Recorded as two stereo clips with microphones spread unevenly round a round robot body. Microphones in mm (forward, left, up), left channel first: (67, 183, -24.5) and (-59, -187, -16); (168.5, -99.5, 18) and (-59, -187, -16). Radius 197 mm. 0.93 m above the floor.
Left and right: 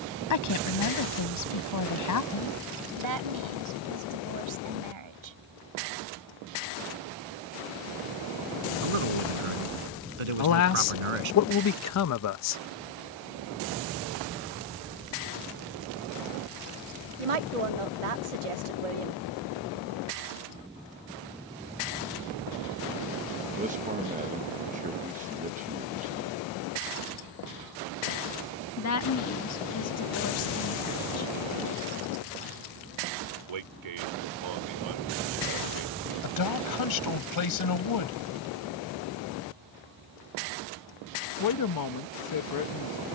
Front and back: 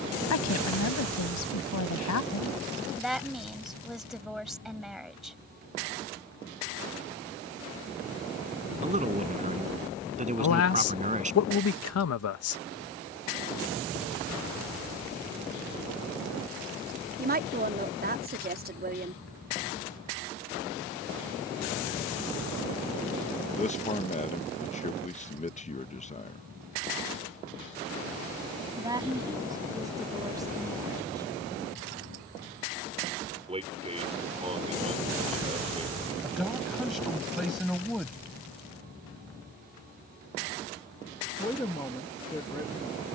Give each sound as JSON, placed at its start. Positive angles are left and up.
{"t": 0.3, "sound": "a woman speaking", "azimuth_deg": 25}
{"t": 3.0, "sound": "a woman speaking", "azimuth_deg": -70}
{"t": 8.8, "sound": "a man speaking", "azimuth_deg": -100}
{"t": 10.4, "sound": "a man speaking", "azimuth_deg": 30}
{"t": 17.2, "sound": "a woman speaking", "azimuth_deg": -110}
{"t": 23.6, "sound": "a man speaking", "azimuth_deg": -40}
{"t": 28.8, "sound": "a woman speaking", "azimuth_deg": 125}
{"t": 33.5, "sound": "a man speaking", "azimuth_deg": -95}
{"t": 36.2, "sound": "a man speaking", "azimuth_deg": 110}
{"t": 41.4, "sound": "a man speaking", "azimuth_deg": 105}